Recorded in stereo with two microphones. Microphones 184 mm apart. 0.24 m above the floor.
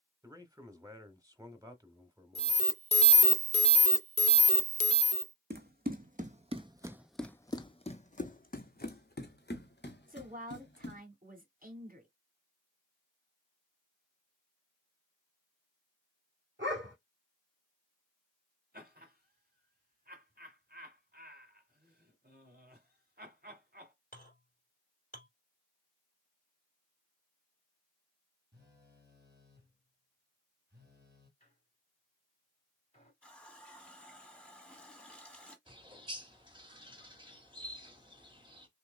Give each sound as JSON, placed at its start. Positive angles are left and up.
{"t": 0.2, "sound": "a man speaking", "side_deg": -20, "distance_m": 1.1}
{"t": 2.4, "sound": "an alarm", "side_deg": 35, "distance_m": 0.9}
{"t": 5.5, "sound": "running footsteps", "side_deg": -60, "distance_m": 0.9}
{"t": 10.1, "sound": "a woman speaking", "side_deg": -50, "distance_m": 1.8}
{"t": 16.6, "sound": "a dog barking", "side_deg": -85, "distance_m": 2.5}
{"t": 18.7, "sound": "laughter", "side_deg": -60, "distance_m": 1.8}
{"t": 24.1, "sound": "a clink", "side_deg": 45, "distance_m": 3.0}
{"t": 28.5, "sound": "a phone buzzing", "side_deg": -70, "distance_m": 1.4}
{"t": 31.4, "sound": "a squeak", "side_deg": 35, "distance_m": 2.0}
{"t": 33.2, "sound": "a running tap", "side_deg": 5, "distance_m": 1.3}
{"t": 35.7, "sound": "a bird", "side_deg": -25, "distance_m": 1.6}